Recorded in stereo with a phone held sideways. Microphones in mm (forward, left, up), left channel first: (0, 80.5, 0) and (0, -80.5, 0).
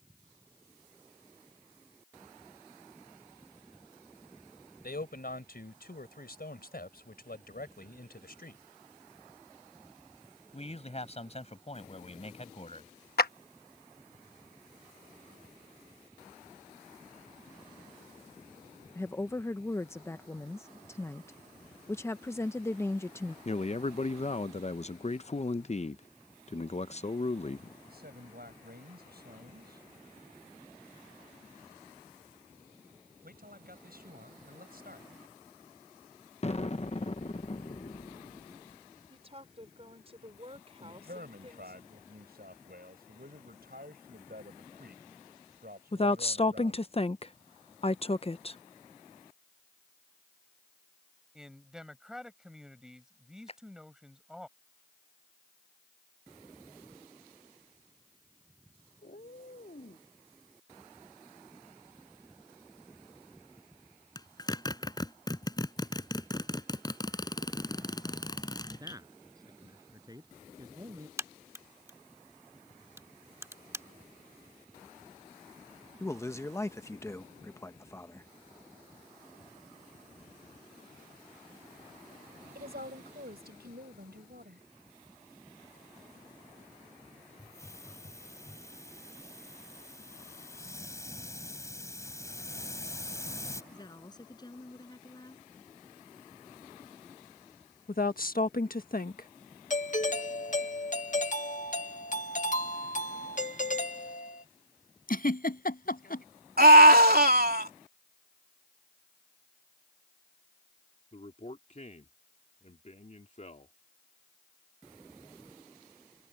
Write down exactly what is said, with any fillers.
They opened onto two or three stone steps which led directly into the street. We usually have some central point where we make headquarters. I have overheard words of that woman's, tonight, which have presented their danger to me. Nearly everybody vowed that I was a great fool indeed, to neglect so rudely. Seven black rains of stones. Wait till I've got this shoe on, and let's start. He talked of going to the workhouse. The Herman tribe of New South Wales. The river retires to the bed of the creek. Without stopping to think, I took it. In democratic communities, these two notions are. That tape is only. You will lose your life if you do, replied the father. It is all enclosed and can move underwater. Is that all? Said the gentleman with a happy laugh. Without stopping to think. Ah! The report came, and Banyan fell.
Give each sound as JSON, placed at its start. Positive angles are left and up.
{"t": 4.8, "sound": "a man speaking", "side_deg": 70}
{"t": 10.5, "sound": "a man speaking", "side_deg": 40}
{"t": 13.2, "sound": "a clap", "side_deg": 75}
{"t": 18.9, "sound": "a woman speaking", "side_deg": 15}
{"t": 23.4, "sound": "a man speaking", "side_deg": 45}
{"t": 27.8, "sound": "a man speaking", "side_deg": -80}
{"t": 33.2, "sound": "a man speaking", "side_deg": -70}
{"t": 36.4, "sound": "an explosion", "side_deg": 40}
{"t": 39.1, "sound": "a woman speaking", "side_deg": -40}
{"t": 40.8, "sound": "a man speaking", "side_deg": -75}
{"t": 45.9, "sound": "a woman speaking", "side_deg": 35}
{"t": 51.4, "sound": "a man speaking", "side_deg": -5}
{"t": 53.5, "sound": "a clap", "side_deg": 40}
{"t": 59.0, "sound": "a cat meowing", "side_deg": 65}
{"t": 64.2, "sound": "a zipper", "side_deg": 25}
{"t": 68.8, "sound": "a man speaking", "side_deg": -25}
{"t": 71.2, "sound": "a crack", "side_deg": -15}
{"t": 76.0, "sound": "a man speaking", "side_deg": 15}
{"t": 82.5, "sound": "a woman speaking", "side_deg": -85}
{"t": 87.4, "sound": "a hiss", "side_deg": 20}
{"t": 93.7, "sound": "a woman speaking", "side_deg": 25}
{"t": 97.9, "sound": "a woman speaking", "side_deg": 65}
{"t": 99.7, "sound": "a doorbell", "side_deg": 50}
{"t": 105.1, "sound": "a giggle", "side_deg": 65}
{"t": 106.6, "sound": "a scream", "side_deg": -75}
{"t": 111.1, "sound": "a man speaking", "side_deg": 50}